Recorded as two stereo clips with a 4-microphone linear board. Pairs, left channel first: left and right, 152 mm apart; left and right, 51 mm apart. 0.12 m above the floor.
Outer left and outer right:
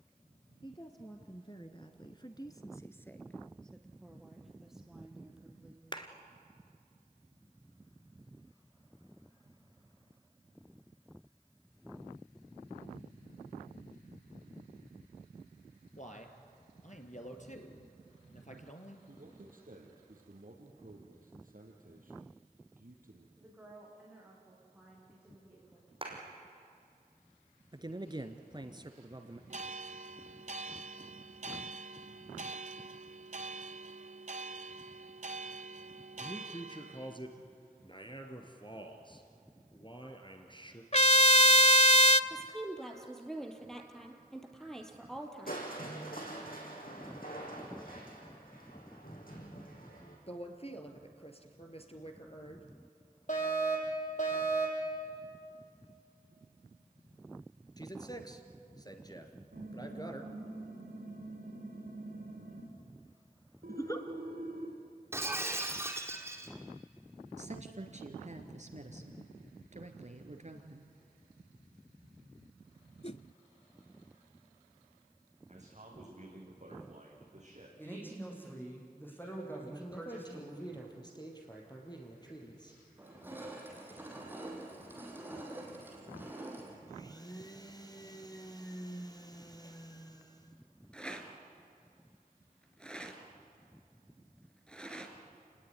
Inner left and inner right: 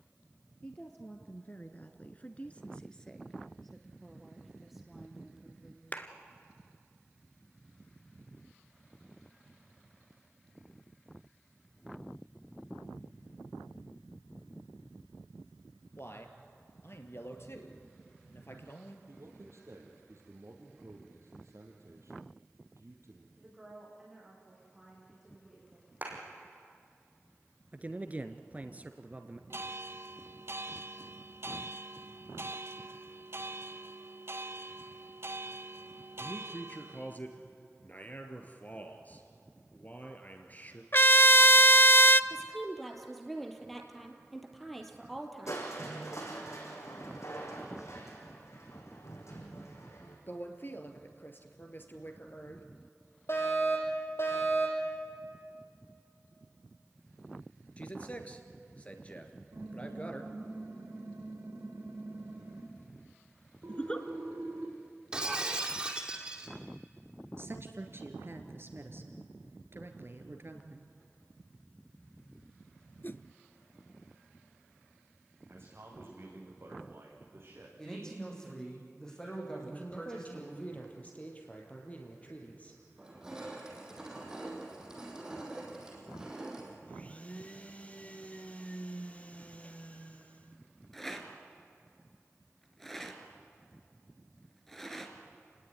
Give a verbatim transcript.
He does want them very badly, for decency's sake, said the poor wife, the swine irritably. Why, I am yellow too, and if I could only... To what extent is the modern progress in sanitation futile? The girl and their uncle climbed into the vehicle. Again and again, the plane circled above them. The new creature calls it Niagara Falls. Why, I am sure... His clean blouse was ruined for that time, and the pies for all time. Go and feel into it, Christopher, Mister Wickerherd. She's at six, said Jeff, but I've got her. Such virtue had this medicine. Directly it would drug her. As Tom was weaving the butterfly into the shed. In eighteen oh three, the federal government purchased the theater from stage fright by reading a treatise.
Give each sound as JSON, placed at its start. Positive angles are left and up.
{"t": 0.6, "sound": "a woman speaking", "side_deg": 30, "distance_m": 2.0}
{"t": 5.9, "sound": "a clap", "side_deg": 30, "distance_m": 1.4}
{"t": 16.0, "sound": "a man speaking", "side_deg": 55, "distance_m": 3.0}
{"t": 19.1, "sound": "a man speaking", "side_deg": -65, "distance_m": 3.5}
{"t": 23.4, "sound": "a woman speaking", "side_deg": -5, "distance_m": 10.0}
{"t": 26.0, "sound": "a clap", "side_deg": -35, "distance_m": 4.5}
{"t": 27.7, "sound": "a man speaking", "side_deg": -30, "distance_m": 1.5}
{"t": 29.5, "sound": "a bell", "side_deg": -55, "distance_m": 0.6}
{"t": 36.2, "sound": "a man speaking", "side_deg": 35, "distance_m": 2.5}
{"t": 40.9, "sound": "a trumpet", "side_deg": 50, "distance_m": 0.5}
{"t": 42.3, "sound": "a woman speaking", "side_deg": 5, "distance_m": 3.0}
{"t": 45.5, "sound": "crushing", "side_deg": 75, "distance_m": 6.0}
{"t": 50.3, "sound": "a woman speaking", "side_deg": 40, "distance_m": 2.5}
{"t": 53.3, "sound": "a fire alarm", "side_deg": 60, "distance_m": 7.0}
{"t": 57.8, "sound": "a man speaking", "side_deg": 25, "distance_m": 2.5}
{"t": 59.5, "sound": "typing on a keyboard", "side_deg": -75, "distance_m": 5.0}
{"t": 63.7, "sound": "a giggle", "side_deg": 20, "distance_m": 1.9}
{"t": 65.1, "sound": "breaking glass", "side_deg": -15, "distance_m": 2.5}
{"t": 67.4, "sound": "a woman speaking", "side_deg": -50, "distance_m": 2.5}
{"t": 73.0, "sound": "a whoosh", "side_deg": 45, "distance_m": 0.5}
{"t": 75.5, "sound": "a man speaking", "side_deg": -50, "distance_m": 8.0}
{"t": 77.8, "sound": "a man speaking", "side_deg": 15, "distance_m": 6.5}
{"t": 79.7, "sound": "a man speaking", "side_deg": 25, "distance_m": 3.5}
{"t": 83.0, "sound": "crushing", "side_deg": -15, "distance_m": 4.5}
{"t": 86.9, "sound": "a blender", "side_deg": 25, "distance_m": 1.8}
{"t": 90.9, "sound": "a rattle", "side_deg": 5, "distance_m": 2.5}